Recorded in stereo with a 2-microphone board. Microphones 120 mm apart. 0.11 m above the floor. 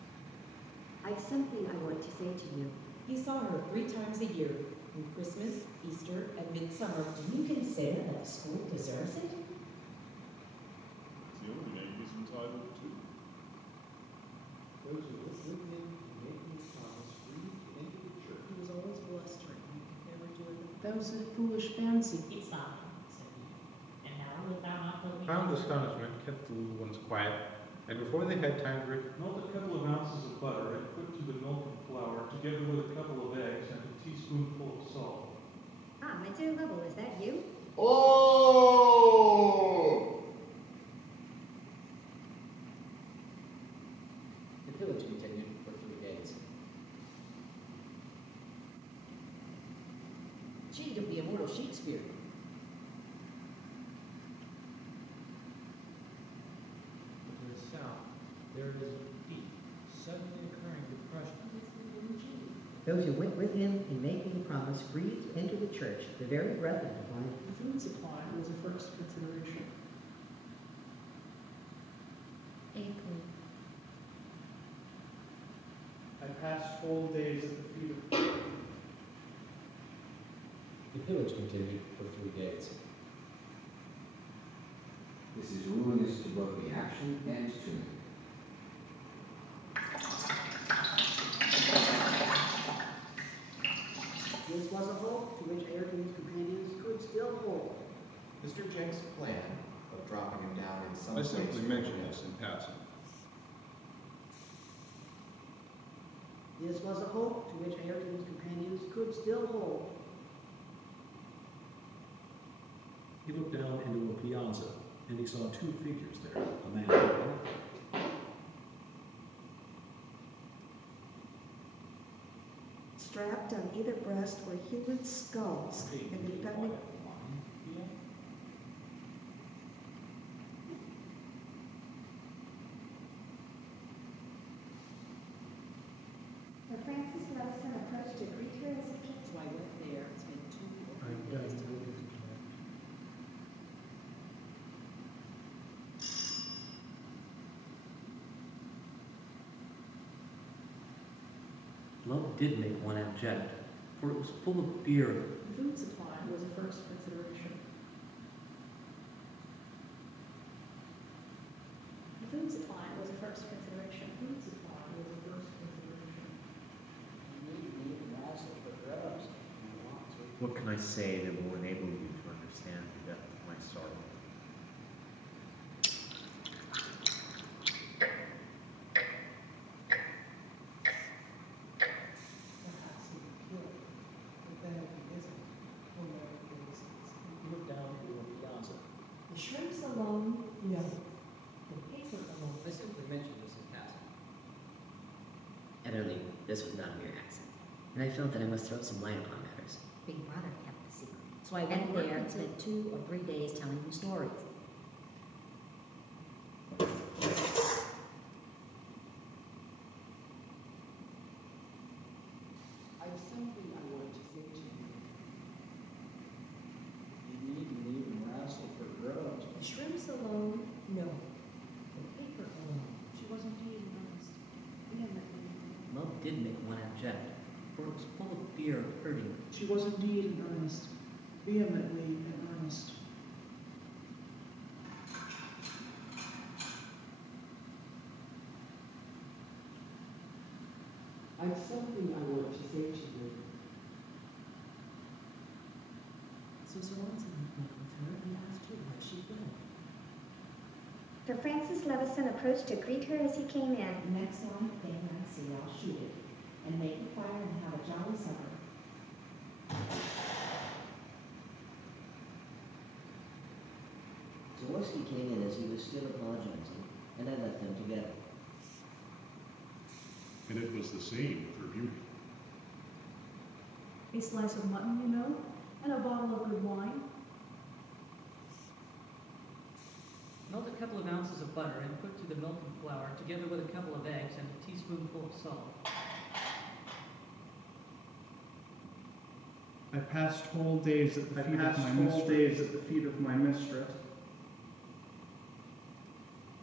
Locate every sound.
1.0 s a woman speaking: 20° left (ahead or behind), 1.1 m
3.1 s a woman speaking: 60° right (ahead or behind), 2.5 m
7.2 s a woman speaking: 70° right (ahead or behind), 4 m
11.2 s a man speaking: 40° right (ahead or behind), 1.6 m
14.8 s a man speaking: 65° right (ahead or behind), 2.5 m
18.5 s a woman speaking: 5° left (ahead or behind), 1.6 m
20.7 s a woman speaking: 20° right (ahead or behind), 1.3 m
22.3 s a man speaking: 70° right (ahead or behind), 3.5 m
25.3 s a man speaking: 10° right (ahead or behind), 1.3 m
29.2 s a man speaking: 15° left (ahead or behind), 2 m
36.0 s a woman speaking: centre (ahead or behind), 1.1 m
37.8 s a shout: 10° left (ahead or behind), 3 m
44.7 s a man speaking: 30° left (ahead or behind), 2 m
50.7 s a man speaking: 35° right (ahead or behind), 1.5 m
57.3 s a man speaking: 30° right (ahead or behind), 1.4 m
61.4 s a woman speaking: 35° right (ahead or behind), 4 m
62.9 s a man speaking: 15° left (ahead or behind), 1.3 m
67.4 s a woman speaking: 50° right (ahead or behind), 2.5 m
72.7 s a woman speaking: 15° left (ahead or behind), 1.2 m
76.2 s a man speaking: 15° left (ahead or behind), 2.5 m
78.1 s a snare drum: 55° left (ahead or behind), 0.6 m
80.9 s a man speaking: 60° right (ahead or behind), 3.5 m
85.3 s a man speaking: 25° right (ahead or behind), 2.5 m
89.8 s dripping: 10° left (ahead or behind), 2.5 m
94.5 s a man speaking: 25° left (ahead or behind), 1.3 m
98.4 s a man speaking: 40° left (ahead or behind), 1.9 m
101.1 s a man speaking: 10° left (ahead or behind), 1.2 m
106.6 s a man speaking: centre (ahead or behind), 1.2 m
113.3 s a man speaking: 15° right (ahead or behind), 1.6 m
116.3 s a zipper: 40° right (ahead or behind), 2.5 m
123.0 s a woman speaking: 10° left (ahead or behind), 1.3 m
125.7 s a man speaking: 25° left (ahead or behind), 1.3 m
130.7 s a whoosh: 55° right (ahead or behind), 1.9 m
136.7 s a woman speaking: 30° right (ahead or behind), 2.5 m
139.2 s a woman speaking: 30° right (ahead or behind), 2 m
141.0 s a man speaking: 20° left (ahead or behind), 1.1 m
146.0 s a doorbell: 35° left (ahead or behind), 1.8 m
152.1 s a man speaking: 20° left (ahead or behind), 1.2 m
155.4 s a woman speaking: 40° right (ahead or behind), 2 m
162.2 s a woman speaking: centre (ahead or behind), 3 m
164.1 s a woman speaking: 45° right (ahead or behind), 2.5 m
167.2 s a man speaking: 45° right (ahead or behind), 3.5 m
170.4 s a man speaking: 15° left (ahead or behind), 1.2 m
175.8 s chewing: 50° left (ahead or behind), 0.5 m
178.0 s ticking: 35° right (ahead or behind), 0.6 m
182.6 s a woman speaking: 70° right (ahead or behind), 4 m
187.4 s a man speaking: 45° left (ahead or behind), 1.9 m
189.3 s a woman speaking: 25° right (ahead or behind), 2.5 m
192.6 s a man speaking: 25° right (ahead or behind), 1.4 m
195.8 s a man speaking: 10° right (ahead or behind), 1.2 m
200.1 s a woman speaking: 10° left (ahead or behind), 1.4 m
201.4 s a woman speaking: 10° left (ahead or behind), 1.3 m
206.7 s crushing: 50° left (ahead or behind), 0.8 m
213.0 s a woman speaking: 35° right (ahead or behind), 3 m
217.2 s a man speaking: 35° right (ahead or behind), 1.9 m
219.6 s a woman speaking: 30° left (ahead or behind), 1.3 m
223.1 s a woman speaking: 30° right (ahead or behind), 2.5 m
225.9 s a man speaking: 20° right (ahead or behind), 1.2 m
229.5 s a woman speaking: 35° left (ahead or behind), 1.6 m
234.8 s a dropped coin: 55° right (ahead or behind), 4 m
241.4 s a woman speaking: 60° right (ahead or behind), 2 m
246.7 s a woman speaking: 25° left (ahead or behind), 1.4 m
251.3 s a woman speaking: 5° left (ahead or behind), 1.1 m
254.0 s a woman speaking: 60° right (ahead or behind), 2.5 m
259.7 s an explosion: 65° left (ahead or behind), 1.7 m
264.6 s a man speaking: 35° right (ahead or behind), 1.2 m
270.5 s a man speaking: 5° left (ahead or behind), 1.4 m
274.1 s a woman speaking: 20° left (ahead or behind), 1.4 m
280.5 s a man speaking: 10° right (ahead or behind), 1.7 m
285.9 s dishes clattering: 15° left (ahead or behind), 1.7 m
289.9 s a man speaking: 5° right (ahead or behind), 1.3 m
291.4 s a man speaking: 15° right (ahead or behind), 1.8 m